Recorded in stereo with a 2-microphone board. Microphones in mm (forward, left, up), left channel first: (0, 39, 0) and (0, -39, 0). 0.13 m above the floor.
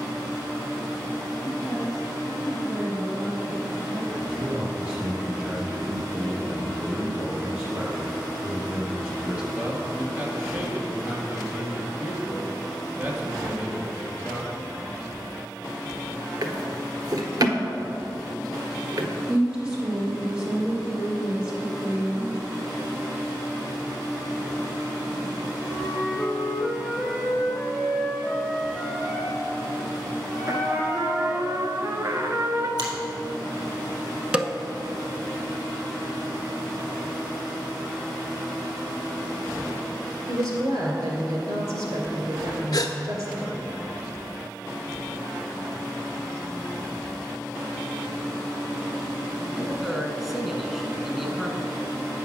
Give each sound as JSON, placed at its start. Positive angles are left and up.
{"t": 1.4, "sound": "a woman speaking", "side_deg": -10, "distance_m": 2.5}
{"t": 4.1, "sound": "a man speaking", "side_deg": -15, "distance_m": 1.8}
{"t": 9.5, "sound": "a man speaking", "side_deg": -25, "distance_m": 2.0}
{"t": 16.4, "sound": "a drawer", "side_deg": -60, "distance_m": 1.2}
{"t": 19.3, "sound": "a woman speaking", "side_deg": -10, "distance_m": 3.0}
{"t": 25.6, "sound": "a flute", "side_deg": -10, "distance_m": 3.5}
{"t": 30.5, "sound": "a trumpet", "side_deg": -45, "distance_m": 0.9}
{"t": 32.8, "sound": "a finger snap", "side_deg": -60, "distance_m": 2.0}
{"t": 34.3, "sound": "a snare drum", "side_deg": -15, "distance_m": 0.6}
{"t": 40.3, "sound": "a woman speaking", "side_deg": -60, "distance_m": 2.5}
{"t": 42.7, "sound": "a gasp", "side_deg": 60, "distance_m": 0.9}
{"t": 49.6, "sound": "a man speaking", "side_deg": -5, "distance_m": 1.1}